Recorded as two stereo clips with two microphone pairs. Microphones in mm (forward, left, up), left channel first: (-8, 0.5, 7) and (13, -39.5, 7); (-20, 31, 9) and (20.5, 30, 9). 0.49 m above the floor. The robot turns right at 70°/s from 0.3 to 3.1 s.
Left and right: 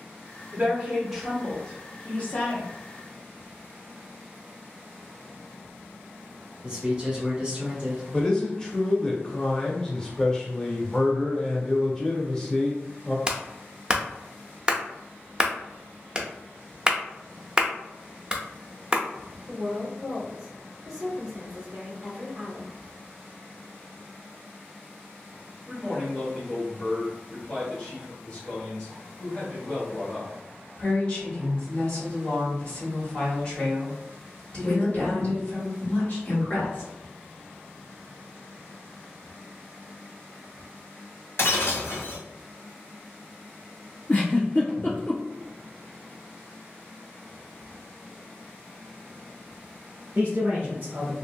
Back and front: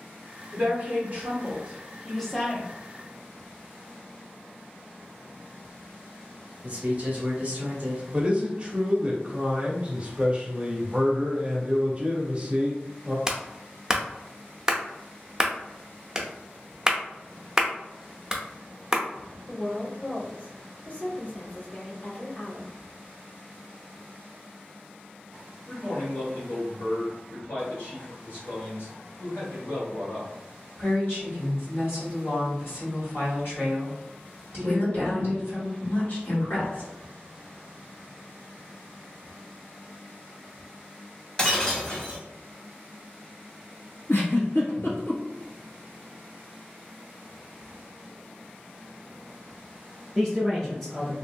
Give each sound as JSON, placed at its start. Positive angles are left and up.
{"t": 0.5, "sound": "a woman speaking", "azimuth_deg": -25, "distance_m": 1.2}
{"t": 6.6, "sound": "a man speaking", "azimuth_deg": 0, "distance_m": 1.1}
{"t": 8.1, "sound": "a man speaking", "azimuth_deg": 50, "distance_m": 0.8}
{"t": 13.3, "sound": "a clap", "azimuth_deg": -50, "distance_m": 0.5}
{"t": 19.5, "sound": "a woman speaking", "azimuth_deg": -140, "distance_m": 1.2}
{"t": 25.7, "sound": "a man speaking", "azimuth_deg": 170, "distance_m": 1.8}
{"t": 30.8, "sound": "a woman speaking", "azimuth_deg": 180, "distance_m": 1.9}
{"t": 34.6, "sound": "a woman speaking", "azimuth_deg": 150, "distance_m": 1.7}
{"t": 41.4, "sound": "breaking glass", "azimuth_deg": 110, "distance_m": 1.1}
{"t": 44.1, "sound": "a giggle", "azimuth_deg": 175, "distance_m": 1.4}
{"t": 50.1, "sound": "a man speaking", "azimuth_deg": -105, "distance_m": 1.1}